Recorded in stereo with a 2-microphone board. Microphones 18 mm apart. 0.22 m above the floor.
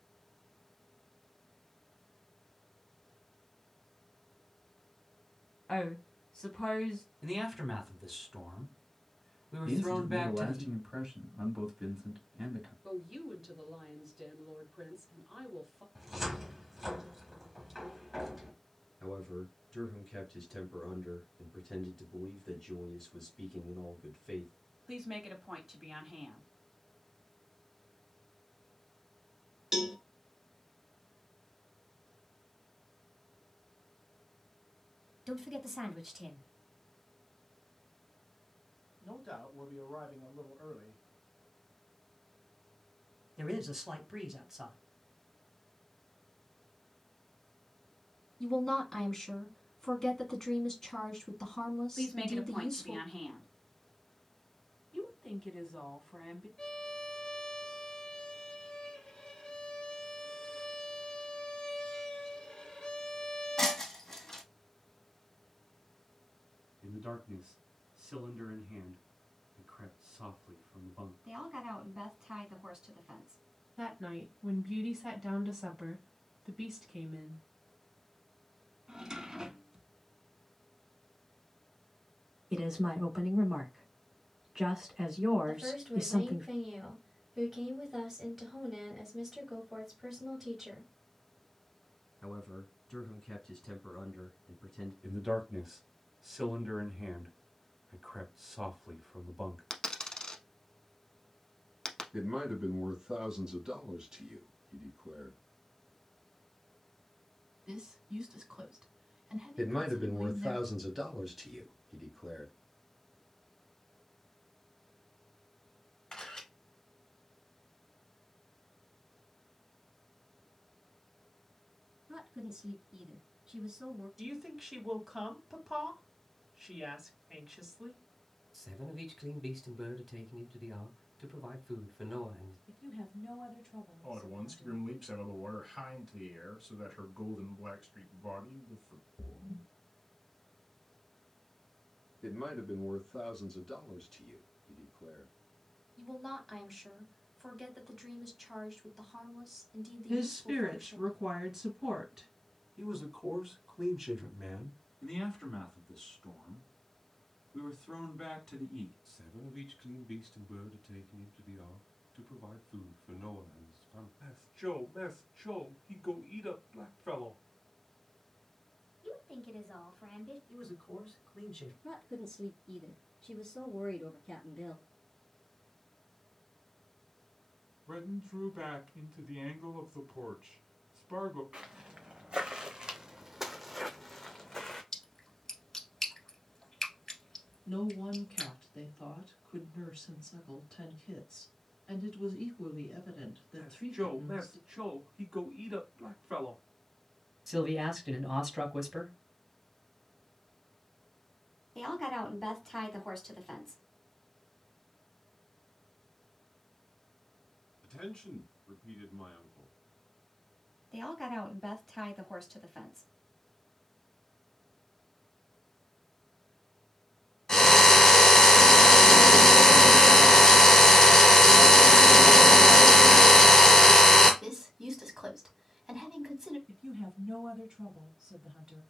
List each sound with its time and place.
5.7 s a woman speaking: 35° left (ahead or behind), 1.3 m
7.2 s a man speaking: centre (ahead or behind), 1.1 m
9.7 s a man speaking: 25° right (ahead or behind), 1.8 m
12.8 s a woman speaking: 10° right (ahead or behind), 1.2 m
15.9 s a cupboard door: 5° right (ahead or behind), 1.0 m
19.0 s a man speaking: 15° left (ahead or behind), 1.4 m
24.9 s a woman speaking: 20° right (ahead or behind), 1.2 m
29.7 s a cowbell: 20° right (ahead or behind), 0.6 m
35.3 s a woman speaking: 15° right (ahead or behind), 1.0 m
39.0 s a man speaking: 30° left (ahead or behind), 1.0 m
43.4 s a man speaking: 20° right (ahead or behind), 1.3 m
48.4 s a woman speaking: 25° left (ahead or behind), 1.7 m
52.0 s a woman speaking: 30° left (ahead or behind), 1.3 m
54.9 s a woman speaking: 40° left (ahead or behind), 1.4 m
56.6 s a violin: 70° left (ahead or behind), 1.6 m
63.6 s breaking glass: 30° left (ahead or behind), 1.3 m
66.8 s a man speaking: 40° right (ahead or behind), 1.9 m
71.2 s a woman speaking: 50° right (ahead or behind), 2.5 m
73.8 s a woman speaking: 10° right (ahead or behind), 1.4 m
78.9 s a drawer: 45° right (ahead or behind), 0.9 m
82.5 s a woman speaking: 40° right (ahead or behind), 1.9 m
85.5 s a woman speaking: 5° right (ahead or behind), 1.6 m
92.2 s a man speaking: 35° left (ahead or behind), 2 m
95.0 s a man speaking: 5° right (ahead or behind), 1.0 m
99.7 s a dropped coin: 50° left (ahead or behind), 0.6 m
102.1 s a man speaking: 40° right (ahead or behind), 1.5 m
107.7 s a woman speaking: 50° right (ahead or behind), 2 m
109.6 s a man speaking: 5° right (ahead or behind), 1.2 m
116.1 s a camera shutter: 45° left (ahead or behind), 2 m
122.1 s a woman speaking: 30° right (ahead or behind), 2.5 m
124.2 s a woman speaking: 10° right (ahead or behind), 1.0 m
128.5 s a man speaking: centre (ahead or behind), 1.1 m
132.7 s a woman speaking: 40° left (ahead or behind), 1.6 m
134.0 s a man speaking: centre (ahead or behind), 1.3 m
139.2 s a splash: 35° left (ahead or behind), 1.7 m
142.2 s a man speaking: 25° left (ahead or behind), 1.6 m
146.0 s a woman speaking: centre (ahead or behind), 1.1 m
150.1 s a woman speaking: 25° right (ahead or behind), 1.8 m
152.8 s a man speaking: 10° right (ahead or behind), 1.1 m
155.0 s a man speaking: 35° left (ahead or behind), 1.5 m
159.1 s a man speaking: 15° left (ahead or behind), 1.0 m
164.2 s a man speaking: 10° left (ahead or behind), 1.0 m
169.0 s a woman speaking: 30° left (ahead or behind), 1.1 m
170.5 s a man speaking: 45° left (ahead or behind), 2 m
171.8 s a woman speaking: 30° left (ahead or behind), 1.6 m
177.9 s a man speaking: 35° right (ahead or behind), 1.2 m
181.5 s footsteps: 75° right (ahead or behind), 1.3 m; by 184.8 s 35° left (ahead or behind), 1.1 m
184.9 s a splash: 30° left (ahead or behind), 1.3 m
187.7 s a woman speaking: 40° left (ahead or behind), 2.0 m
193.6 s a man speaking: 35° right (ahead or behind), 1.6 m
197.5 s a man speaking: 15° right (ahead or behind), 1.1 m
201.8 s a woman speaking: 25° left (ahead or behind), 2 m
207.8 s a man speaking: 45° left (ahead or behind), 1.9 m
210.9 s a woman speaking: 15° left (ahead or behind), 1.0 m
217.5 s a drill: 35° left (ahead or behind), 1.2 m
224.4 s a woman speaking: 20° right (ahead or behind), 1.3 m
226.7 s a woman speaking: 50° right (ahead or behind), 2 m